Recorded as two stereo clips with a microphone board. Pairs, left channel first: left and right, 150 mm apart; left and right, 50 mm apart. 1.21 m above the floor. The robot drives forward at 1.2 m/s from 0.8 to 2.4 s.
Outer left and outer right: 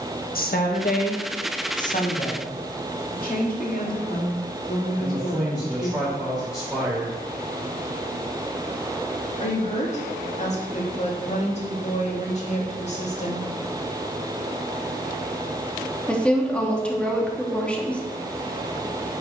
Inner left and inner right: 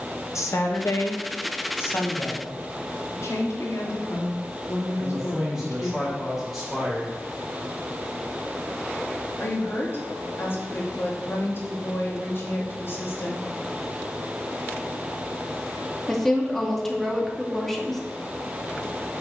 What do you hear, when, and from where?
0.3 s a woman speaking: 75° left (ahead or behind), 1.6 m; by 2.5 s 40° left (ahead or behind), 2 m
3.2 s a woman speaking: 70° left (ahead or behind), 3 m
5.0 s a man speaking: 10° right (ahead or behind), 4 m
9.4 s a woman speaking: 45° left (ahead or behind), 2.5 m
16.1 s a woman speaking: 5° left (ahead or behind), 2 m